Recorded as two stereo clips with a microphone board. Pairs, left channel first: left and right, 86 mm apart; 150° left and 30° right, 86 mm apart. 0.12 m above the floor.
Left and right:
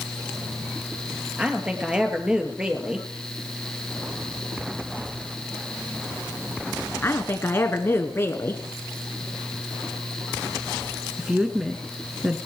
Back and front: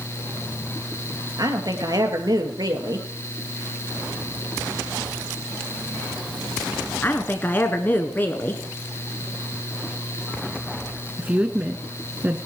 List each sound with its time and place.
1.4 s a woman speaking: 15° right, 2.5 m
7.0 s a woman speaking: 115° left, 1.4 m
11.2 s a woman speaking: 20° right, 1.2 m